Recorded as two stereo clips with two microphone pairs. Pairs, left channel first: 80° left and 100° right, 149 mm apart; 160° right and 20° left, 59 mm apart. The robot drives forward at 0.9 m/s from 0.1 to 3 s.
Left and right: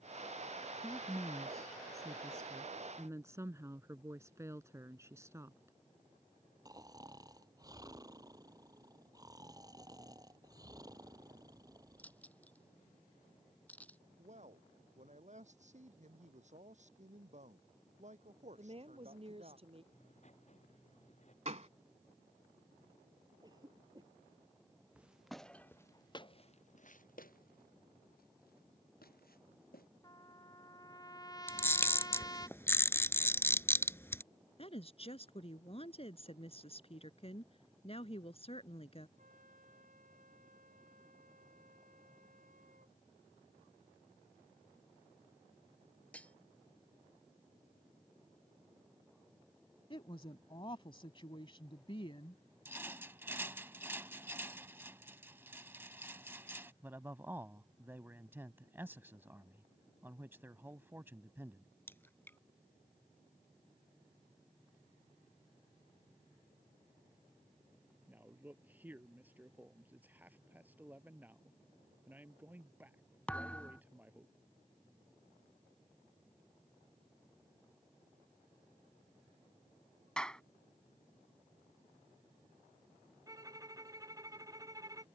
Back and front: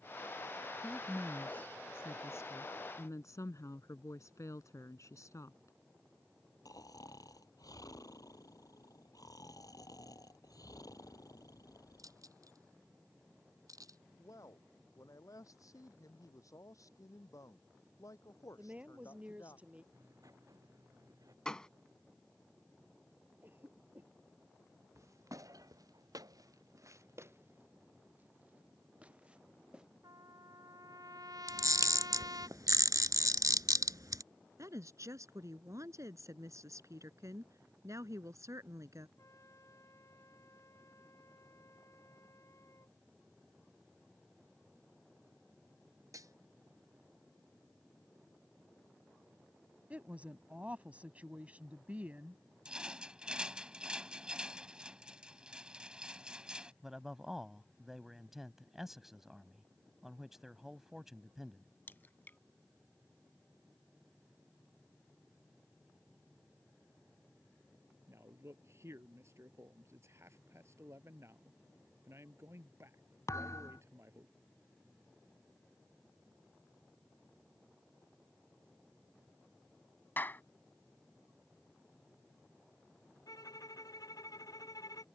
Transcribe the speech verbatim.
"God knows," said Esther, and then somehow her voice failed her and she stopped. Well, when I last seen him, he was all skin and bone, like a horse. The man was nearest to me. "That is just what he wanted," said Missus Peterkin. "Now he will certainly go." It was an awful situation to be in. But above all, they were in tenth Essex's army, on which their whole fortune depended. Now look here, Mister Holmes, it's half past eleven now, and I am going back right away to my hotel.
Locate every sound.
0.8 s a woman speaking: 70° right; by 5.8 s 170° right
6.7 s snoring: 165° right
12.0 s keys jangling: straight ahead
14.2 s a man speaking: 135° right
18.6 s a woman speaking: 50° right
19.9 s writing: 40° left
21.4 s a gunshot: 90° right
23.4 s a cough: 35° right
24.9 s footsteps: 20° right; by 29.9 s 95° left
30.0 s a trumpet: 15° left
31.5 s a camera shutter: 5° left
34.6 s a woman speaking: 35° left
39.2 s a flute: 130° right
46.1 s cutlery clinking: straight ahead
49.9 s a woman speaking: 65° left
52.6 s a rattle: 40° right
56.8 s a man speaking: 55° right
61.9 s a crack: 150° left
68.1 s a man speaking: 20° right
73.3 s a thud: 165° left
80.2 s a clap: 160° left
83.3 s a violin: 165° right